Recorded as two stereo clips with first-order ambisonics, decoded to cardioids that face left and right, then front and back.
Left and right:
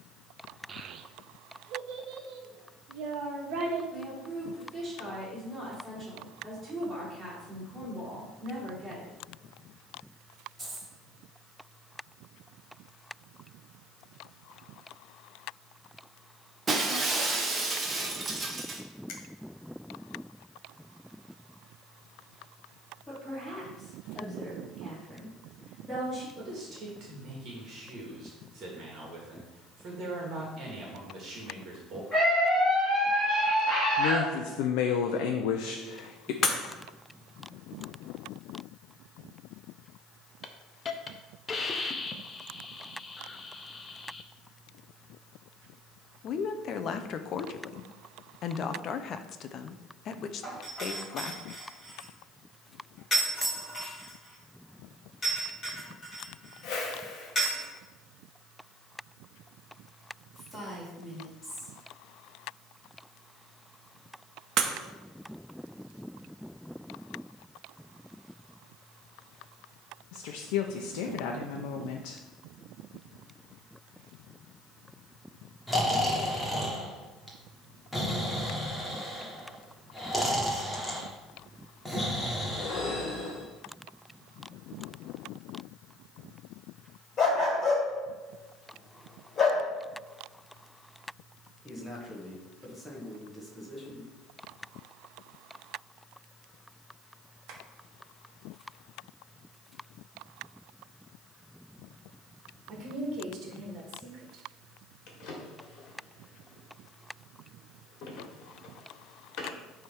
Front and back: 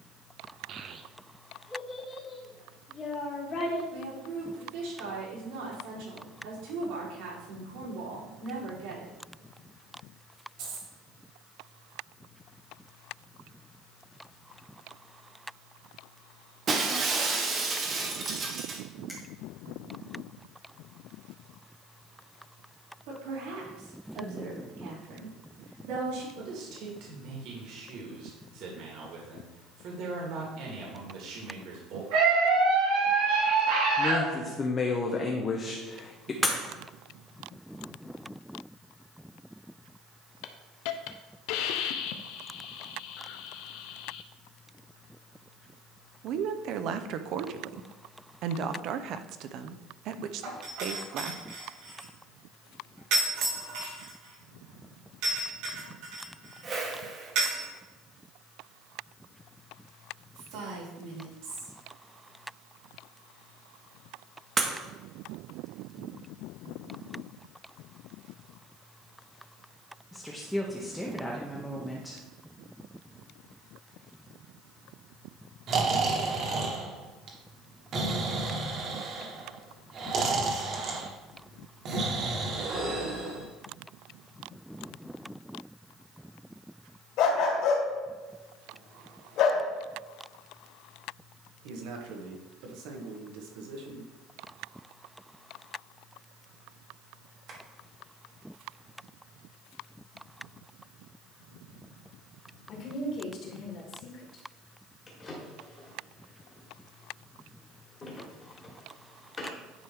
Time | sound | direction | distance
0.7 | a child speaking | 145° right | 0.5 m
3.9 | a woman speaking | 170° right | 3.5 m
10.6 | a dropped coin | 170° right | 3 m
16.7 | breaking glass | 140° right | 1.1 m
19.1 | a finger snap | 90° left | 1.5 m
23.1 | a woman speaking | 175° left | 3.5 m
26.4 | a man speaking | 140° right | 2.0 m
32.1 | a scream | 170° left | 3 m
34.0 | a man speaking | 65° left | 0.6 m
36.4 | breaking glass | 80° left | 1.3 m
40.4 | a hiss | 20° left | 0.6 m
46.2 | a woman speaking | 140° left | 0.6 m
50.4 | a doorbell | 160° left | 4 m
56.6 | a whoosh | 120° left | 1.5 m
60.4 | a woman speaking | 175° left | 4 m
64.6 | breaking glass | 115° right | 1.0 m
70.1 | a woman speaking | 85° left | 0.8 m
75.7 | snoring | 170° left | 1.3 m
82.4 | a whoosh | 130° left | 2.0 m
87.2 | a dog barking | 25° left | 2.5 m
91.6 | a man speaking | 175° left | 1.7 m
97.5 | tapping | 120° right | 1.3 m
102.7 | a woman speaking | 45° right | 2 m
105.1 | a drawer | 65° left | 1.7 m